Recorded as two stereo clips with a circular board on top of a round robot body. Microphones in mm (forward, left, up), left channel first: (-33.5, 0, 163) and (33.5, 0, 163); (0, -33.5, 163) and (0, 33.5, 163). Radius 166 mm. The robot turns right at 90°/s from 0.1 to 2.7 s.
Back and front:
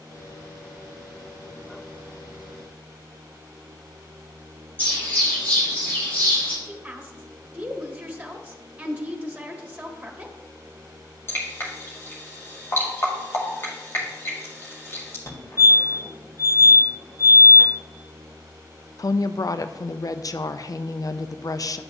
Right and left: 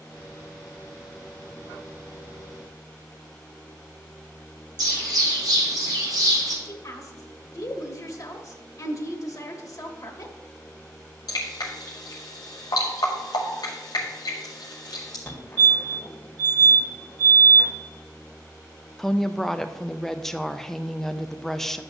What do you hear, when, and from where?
4.8 s a bird: 110° left, 4.5 m
6.7 s a woman speaking: 75° right, 1.4 m
11.3 s dripping: 120° right, 0.8 m
15.3 s a fire alarm: 145° right, 2.5 m
19.0 s a woman speaking: 175° right, 0.6 m